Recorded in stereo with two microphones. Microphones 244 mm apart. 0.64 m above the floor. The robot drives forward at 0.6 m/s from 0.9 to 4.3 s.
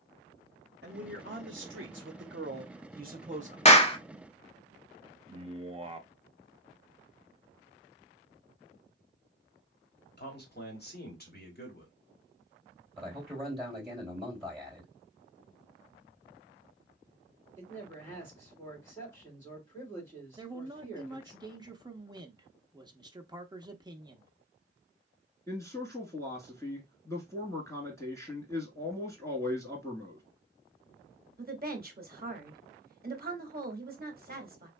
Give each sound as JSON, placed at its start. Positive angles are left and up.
{"t": 0.8, "sound": "a man speaking", "side_deg": -45, "distance_m": 0.9}
{"t": 3.6, "sound": "a clap", "side_deg": 25, "distance_m": 0.6}
{"t": 5.3, "sound": "a man speaking", "side_deg": -25, "distance_m": 0.6}
{"t": 10.2, "sound": "a man speaking", "side_deg": 40, "distance_m": 1.4}
{"t": 13.0, "sound": "a man speaking", "side_deg": 0, "distance_m": 2.5}
{"t": 17.6, "sound": "a man speaking", "side_deg": 10, "distance_m": 2.5}
{"t": 20.4, "sound": "a man speaking", "side_deg": -15, "distance_m": 0.6}
{"t": 25.5, "sound": "a man speaking", "side_deg": 10, "distance_m": 1.1}
{"t": 31.4, "sound": "a woman speaking", "side_deg": -40, "distance_m": 0.9}